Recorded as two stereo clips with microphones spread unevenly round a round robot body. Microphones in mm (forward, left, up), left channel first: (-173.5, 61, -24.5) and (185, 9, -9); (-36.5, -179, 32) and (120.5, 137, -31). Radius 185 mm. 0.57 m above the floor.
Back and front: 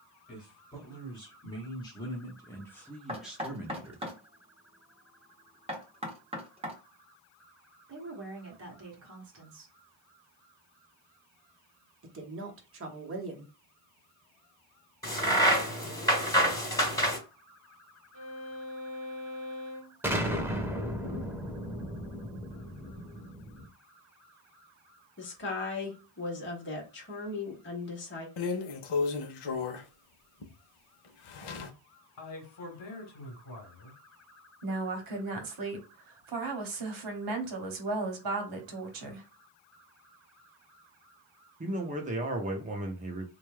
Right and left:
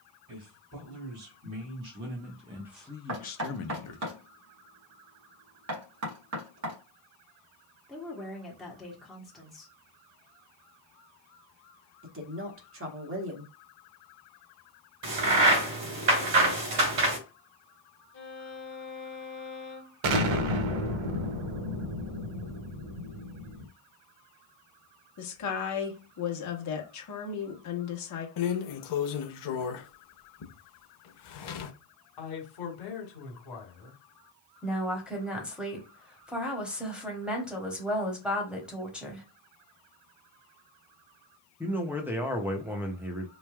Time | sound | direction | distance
0.3 | a man speaking | 95° left | 1.5 m
3.1 | knocking | 65° left | 1.0 m
7.9 | a woman speaking | 10° right | 1.0 m
12.0 | a woman speaking | 40° left | 1.0 m
15.0 | a crack | 90° left | 1.7 m
18.1 | a violin | 70° right | 1.4 m
20.0 | an explosion | 75° left | 0.6 m
25.2 | a woman speaking | 150° right | 1.0 m
28.4 | a drawer | 155° right | 0.6 m
32.2 | a man speaking | 150° right | 1.5 m
34.6 | a woman speaking | 15° right | 1.1 m
41.6 | a man speaking | 25° left | 0.6 m